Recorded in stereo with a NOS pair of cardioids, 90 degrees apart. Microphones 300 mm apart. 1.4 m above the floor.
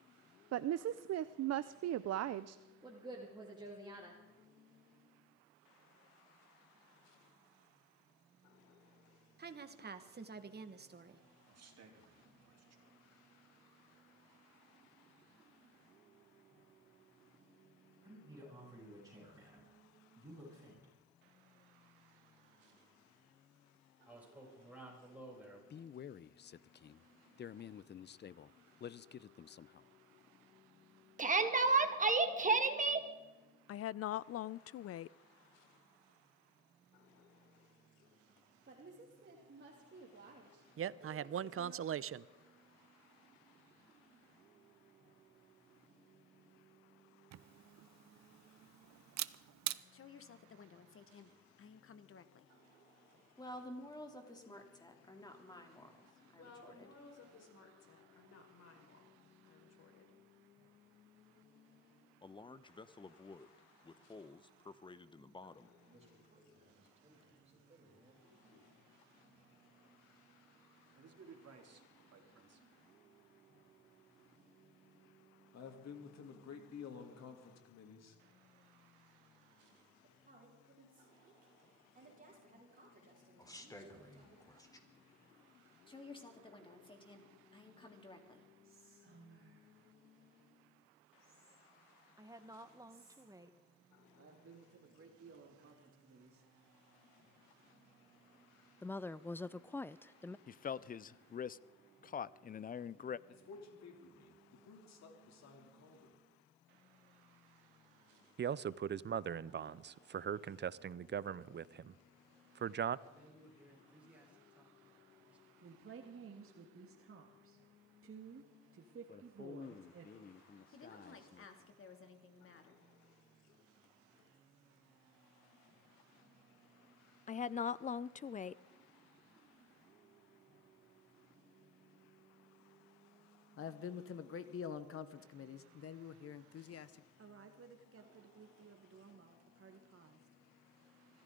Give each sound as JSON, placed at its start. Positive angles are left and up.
{"t": 0.5, "sound": "a woman speaking", "azimuth_deg": -60, "distance_m": 0.5}
{"t": 2.8, "sound": "a woman speaking", "azimuth_deg": -15, "distance_m": 2.5}
{"t": 9.4, "sound": "a woman speaking", "azimuth_deg": -35, "distance_m": 1.6}
{"t": 11.5, "sound": "a man speaking", "azimuth_deg": -55, "distance_m": 4.0}
{"t": 18.0, "sound": "a man speaking", "azimuth_deg": -10, "distance_m": 9.5}
{"t": 24.1, "sound": "a man speaking", "azimuth_deg": -5, "distance_m": 8.0}
{"t": 25.7, "sound": "a man speaking", "azimuth_deg": 35, "distance_m": 0.6}
{"t": 31.2, "sound": "a shout", "azimuth_deg": -25, "distance_m": 2.0}
{"t": 33.7, "sound": "a woman speaking", "azimuth_deg": 55, "distance_m": 0.5}
{"t": 38.7, "sound": "a woman speaking", "azimuth_deg": -35, "distance_m": 2.5}
{"t": 40.8, "sound": "a man speaking", "azimuth_deg": -50, "distance_m": 0.6}
{"t": 47.3, "sound": "a camera shutter", "azimuth_deg": -65, "distance_m": 0.6}
{"t": 49.9, "sound": "a woman speaking", "azimuth_deg": 45, "distance_m": 1.6}
{"t": 53.4, "sound": "a woman speaking", "azimuth_deg": 15, "distance_m": 3.0}
{"t": 56.4, "sound": "a woman speaking", "azimuth_deg": 55, "distance_m": 5.0}
{"t": 62.2, "sound": "a man speaking", "azimuth_deg": 15, "distance_m": 0.9}
{"t": 65.8, "sound": "a man speaking", "azimuth_deg": -20, "distance_m": 8.0}
{"t": 71.0, "sound": "a man speaking", "azimuth_deg": -55, "distance_m": 3.0}
{"t": 75.5, "sound": "a man speaking", "azimuth_deg": 60, "distance_m": 3.0}
{"t": 80.0, "sound": "a woman speaking", "azimuth_deg": -30, "distance_m": 7.5}
{"t": 83.4, "sound": "a man speaking", "azimuth_deg": 10, "distance_m": 3.5}
{"t": 85.9, "sound": "a woman speaking", "azimuth_deg": 15, "distance_m": 3.5}
{"t": 88.6, "sound": "whispering", "azimuth_deg": -45, "distance_m": 5.5}
{"t": 92.2, "sound": "a woman speaking", "azimuth_deg": -10, "distance_m": 1.4}
{"t": 94.2, "sound": "a man speaking", "azimuth_deg": -50, "distance_m": 2.5}
{"t": 98.8, "sound": "a woman speaking", "azimuth_deg": 5, "distance_m": 0.5}
{"t": 100.5, "sound": "a man speaking", "azimuth_deg": 30, "distance_m": 0.5}
{"t": 103.3, "sound": "a man speaking", "azimuth_deg": 60, "distance_m": 3.0}
{"t": 108.4, "sound": "a man speaking", "azimuth_deg": -40, "distance_m": 0.5}
{"t": 113.1, "sound": "a man speaking", "azimuth_deg": -5, "distance_m": 5.5}
{"t": 115.6, "sound": "a woman speaking", "azimuth_deg": -45, "distance_m": 1.7}
{"t": 119.1, "sound": "a man speaking", "azimuth_deg": 30, "distance_m": 1.0}
{"t": 120.7, "sound": "a woman speaking", "azimuth_deg": 45, "distance_m": 2.5}
{"t": 127.3, "sound": "a woman speaking", "azimuth_deg": 25, "distance_m": 0.5}
{"t": 133.6, "sound": "a man speaking", "azimuth_deg": 45, "distance_m": 1.3}
{"t": 135.7, "sound": "a man speaking", "azimuth_deg": 55, "distance_m": 1.0}
{"t": 137.2, "sound": "a woman speaking", "azimuth_deg": -45, "distance_m": 1.5}